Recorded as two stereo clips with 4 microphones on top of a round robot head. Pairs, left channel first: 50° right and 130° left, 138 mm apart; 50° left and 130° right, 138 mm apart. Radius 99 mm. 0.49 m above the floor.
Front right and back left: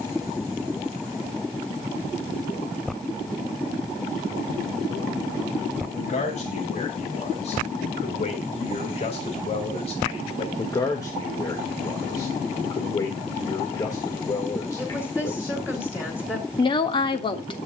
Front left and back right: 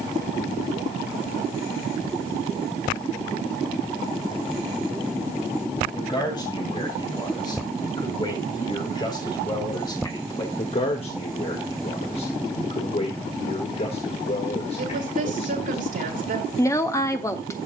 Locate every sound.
6.0 s a man speaking: 10° right, 5.5 m
10.6 s a man speaking: 15° left, 1.7 m
14.8 s a woman speaking: 120° right, 3 m
16.6 s a woman speaking: 10° right, 1.5 m